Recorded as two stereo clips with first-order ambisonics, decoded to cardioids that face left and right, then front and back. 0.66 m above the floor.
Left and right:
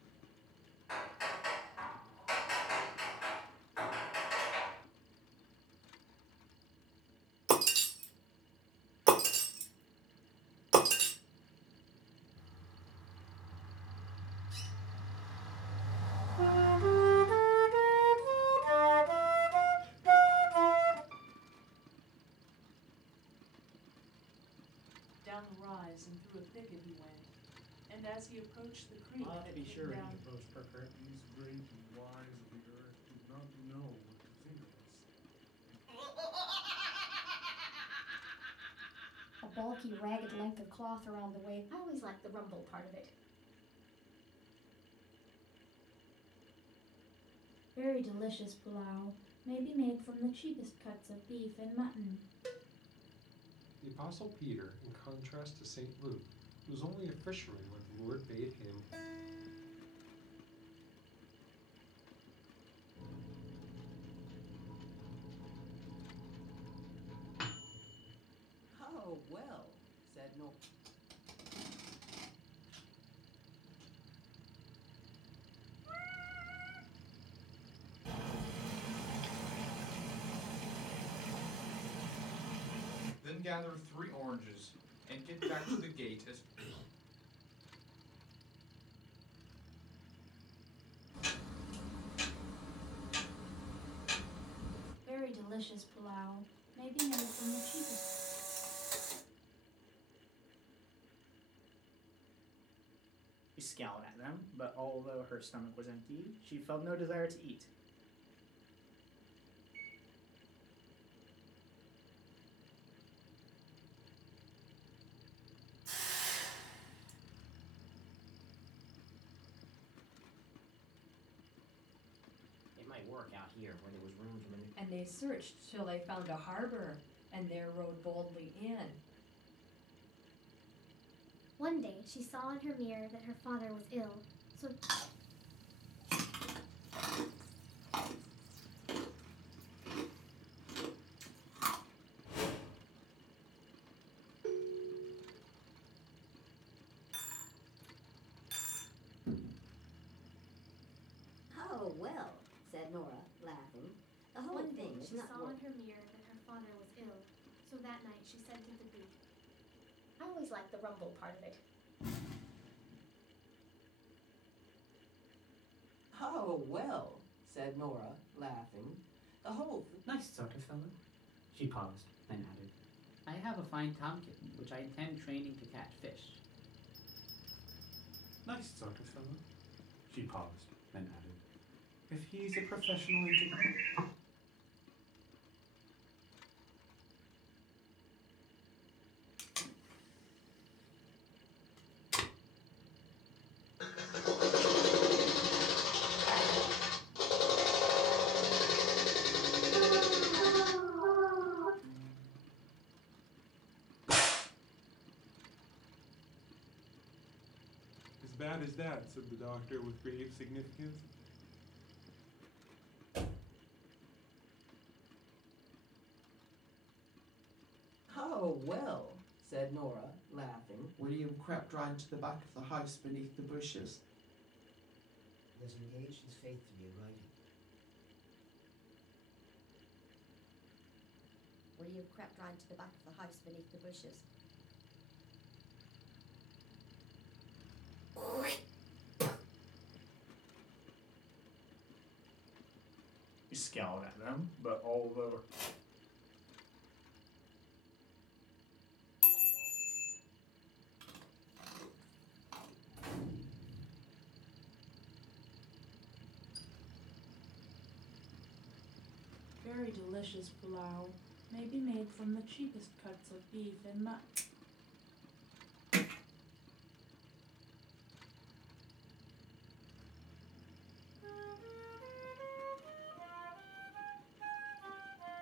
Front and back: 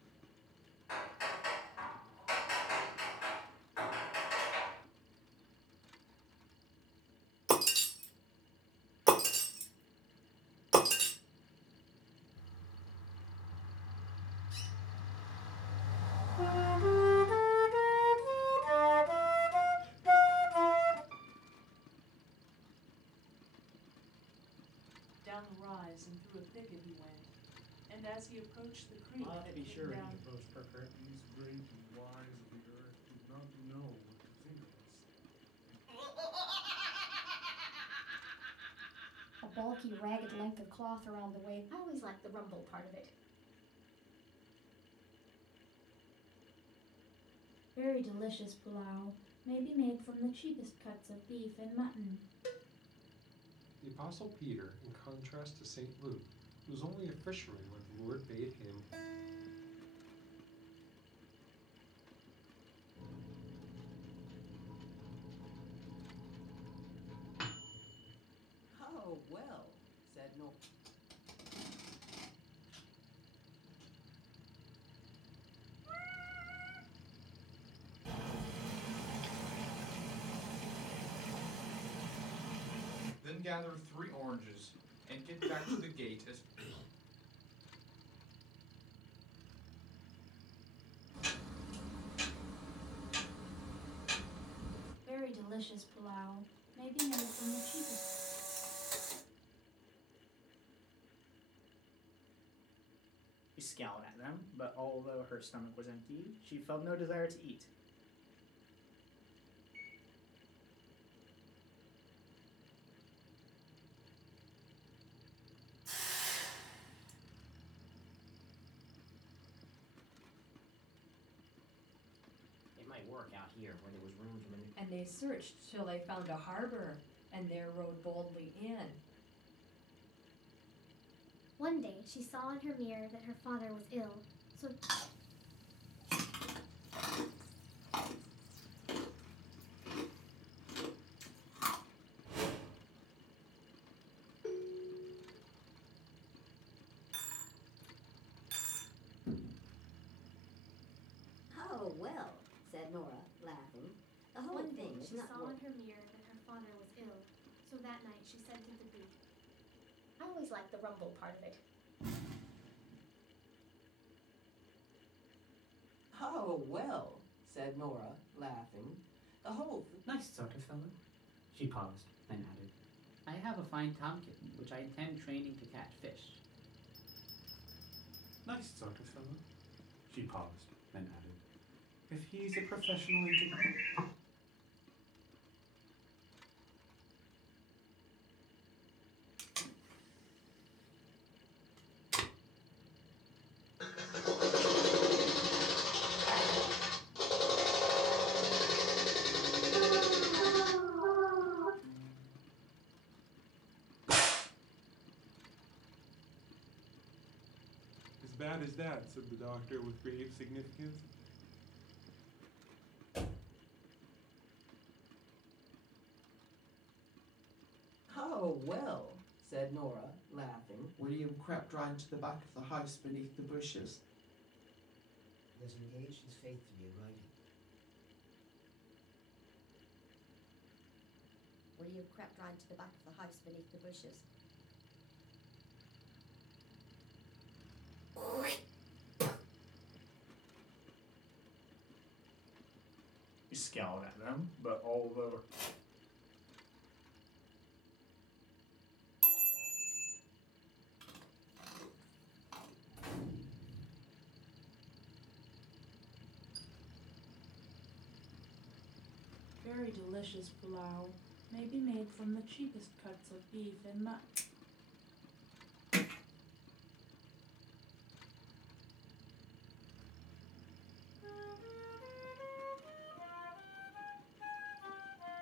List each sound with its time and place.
0.9 s hammering: 25° left, 1.2 m
7.5 s breaking glass: 105° right, 1.2 m
12.4 s a bird: 5° right, 0.9 m
16.4 s a flute: 75° right, 0.6 m
21.1 s a piano: 120° right, 0.8 m
25.2 s a woman speaking: 120° right, 1.7 m
29.2 s a man speaking: 95° right, 1.2 m
30.9 s a man speaking: 25° left, 1.4 m
35.9 s laughter: 135° right, 1.2 m
39.4 s a woman speaking: 165° left, 0.8 m
41.7 s a woman speaking: 115° right, 0.9 m
47.8 s a woman speaking: 40° left, 0.7 m
52.4 s a cowbell: 10° right, 0.7 m
53.8 s a man speaking: 130° right, 0.7 m
58.9 s a guitar: 165° left, 0.9 m
63.0 s a microwave: 40° left, 0.7 m
68.7 s a woman speaking: 25° right, 0.6 m
70.6 s tape being pulled: 65° right, 1.0 m
75.8 s singing: 125° right, 0.8 m
78.0 s boiling: 120° right, 1.4 m
83.2 s a man speaking: 120° left, 1.1 m
85.4 s a cough: 40° right, 1.2 m
91.1 s ticking: 75° left, 0.8 m
95.1 s a woman speaking: 65° right, 1.8 m
97.0 s a camera shutter: 115° right, 1.4 m
103.6 s a man speaking: 40° right, 0.7 m
109.7 s a microwave: 120° right, 1.4 m
115.8 s a hiss: 105° right, 1.0 m
122.8 s a man speaking: 80° right, 1.3 m
124.8 s a woman speaking: 25° left, 1.5 m
131.6 s a woman speaking: 10° right, 0.6 m
134.8 s chewing: 105° right, 0.7 m
136.3 s chewing: 40° right, 0.9 m
142.2 s a whoosh: 125° left, 0.6 m
144.4 s a ringtone: 60° right, 1.1 m
147.1 s a dropped coin: 155° right, 0.5 m
149.3 s a thud: 55° right, 1.4 m
151.5 s a woman speaking: 30° right, 0.8 m
154.5 s a woman speaking: 135° right, 0.8 m
160.2 s a woman speaking: 160° right, 0.7 m
162.0 s an explosion: 135° left, 0.5 m
166.1 s a woman speaking: 120° right, 1.2 m
170.1 s a man speaking: 110° right, 1.4 m
173.3 s a man speaking: 145° left, 0.5 m
176.9 s a bell: 75° right, 1.6 m
178.5 s a man speaking: 150° right, 0.8 m
182.5 s a bird: 70° right, 0.6 m
189.4 s tape being pulled: 130° left, 0.6 m
193.8 s a drill: 55° left, 0.5 m
199.7 s an alarm: 140° right, 0.6 m
201.8 s a guitar: 55° right, 0.8 m
204.1 s a crack: 170° right, 0.8 m
208.2 s a man speaking: 165° left, 0.6 m
213.1 s a door slam: 80° right, 1.1 m
218.1 s a woman speaking: 65° right, 1.2 m
221.0 s a woman speaking: 60° right, 1.1 m
225.6 s a man speaking: 125° right, 1.5 m
231.8 s a woman speaking: 5° left, 0.5 m
238.2 s throat clearing: 150° right, 0.9 m
243.5 s a man speaking: 40° left, 0.7 m
245.5 s chopping: 40° left, 0.6 m
249.2 s a chime: 105° left, 0.6 m
251.0 s chewing: 95° right, 1.0 m
252.9 s a gunshot: 65° right, 1.9 m
256.6 s a squeak: straight behind, 0.7 m
259.6 s a woman speaking: 130° right, 1.0 m
264.4 s scissors: 5° right, 1.0 m
265.9 s hammering: 90° right, 1.2 m
271.2 s a flute: 50° right, 0.9 m